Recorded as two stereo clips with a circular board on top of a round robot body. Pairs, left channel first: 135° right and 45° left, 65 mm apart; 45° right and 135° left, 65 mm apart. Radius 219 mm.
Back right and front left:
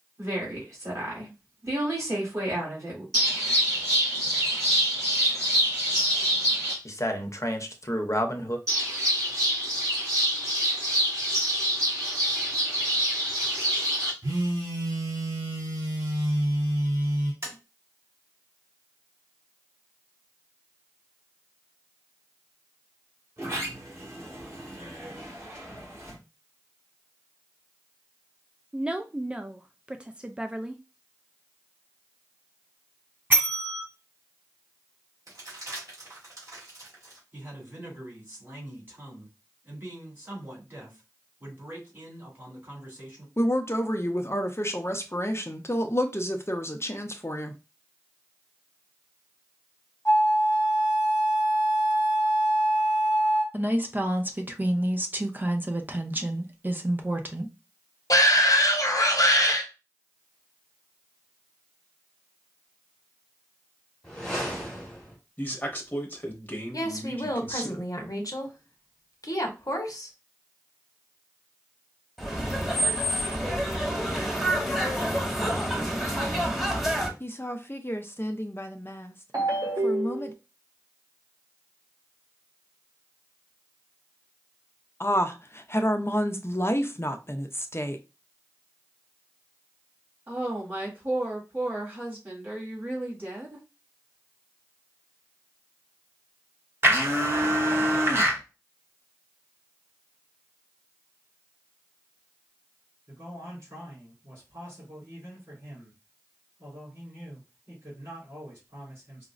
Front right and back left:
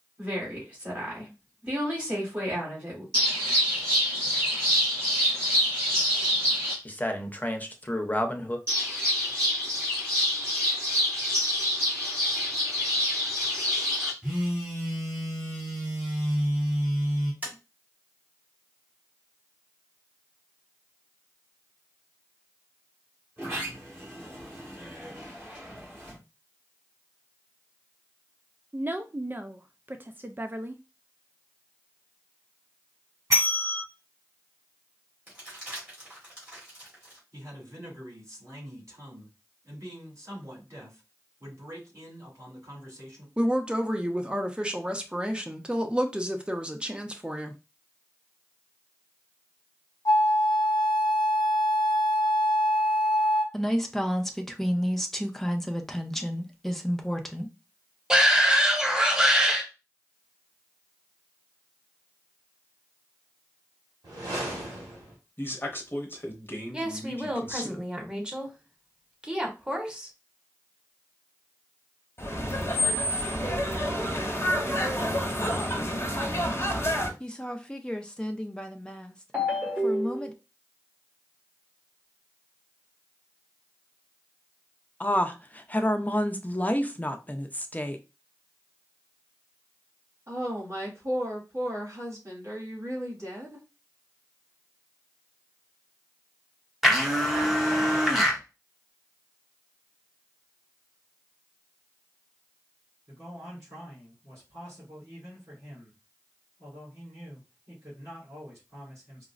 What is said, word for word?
Very, said I. The only safe way out of it. He sat entranced through Robin Hood. No, no, protested Beverly. He had a vinegary, slangy tongue, and being somewhat deaf, would break in upon the conversation. We worked over you with artificial respiration till it looked as if there was a chance for you. A nice balance between these two kinds of attention is important. These exploits had gained. Yes, we will presently, Aunt Rachel. Gee up, horse. He saw a figure standing by the mast. For a moment. Ah, had Armand's life not been at stake? Oh, my poor, poor husband, are you really dead? To go on trying was possible even for him, although he knew he could not always promise him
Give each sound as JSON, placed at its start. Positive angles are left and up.
{"t": 0.2, "sound": "a woman speaking", "azimuth_deg": 70, "distance_m": 2.5}
{"t": 3.1, "sound": "a bird", "azimuth_deg": 85, "distance_m": 1.7}
{"t": 6.8, "sound": "a man speaking", "azimuth_deg": -105, "distance_m": 0.8}
{"t": 8.7, "sound": "a bird", "azimuth_deg": 85, "distance_m": 2.0}
{"t": 14.2, "sound": "a phone buzzing", "azimuth_deg": 60, "distance_m": 1.4}
{"t": 17.4, "sound": "tapping", "azimuth_deg": 75, "distance_m": 1.9}
{"t": 23.4, "sound": "a sliding door", "azimuth_deg": 85, "distance_m": 2.5}
{"t": 28.7, "sound": "a woman speaking", "azimuth_deg": 110, "distance_m": 0.6}
{"t": 33.3, "sound": "a bell", "azimuth_deg": 100, "distance_m": 2.0}
{"t": 35.3, "sound": "crumpling", "azimuth_deg": 75, "distance_m": 2.5}
{"t": 37.3, "sound": "a man speaking", "azimuth_deg": 100, "distance_m": 2.5}
{"t": 43.4, "sound": "a woman speaking", "azimuth_deg": -155, "distance_m": 0.7}
{"t": 50.0, "sound": "a flute", "azimuth_deg": -70, "distance_m": 0.9}
{"t": 53.5, "sound": "a woman speaking", "azimuth_deg": 35, "distance_m": 0.8}
{"t": 58.1, "sound": "a shout", "azimuth_deg": -145, "distance_m": 1.1}
{"t": 64.0, "sound": "a whoosh", "azimuth_deg": 145, "distance_m": 0.6}
{"t": 65.4, "sound": "a man speaking", "azimuth_deg": -85, "distance_m": 1.1}
{"t": 66.7, "sound": "a woman speaking", "azimuth_deg": -150, "distance_m": 1.1}
{"t": 72.2, "sound": "laughter", "azimuth_deg": -45, "distance_m": 1.5}
{"t": 77.2, "sound": "a woman speaking", "azimuth_deg": -115, "distance_m": 0.7}
{"t": 79.3, "sound": "a ringtone", "azimuth_deg": 65, "distance_m": 1.3}
{"t": 85.0, "sound": "a woman speaking", "azimuth_deg": -100, "distance_m": 0.7}
{"t": 90.3, "sound": "a woman speaking", "azimuth_deg": 100, "distance_m": 2.0}
{"t": 96.8, "sound": "a blender", "azimuth_deg": 50, "distance_m": 1.2}
{"t": 103.1, "sound": "a man speaking", "azimuth_deg": 95, "distance_m": 3.0}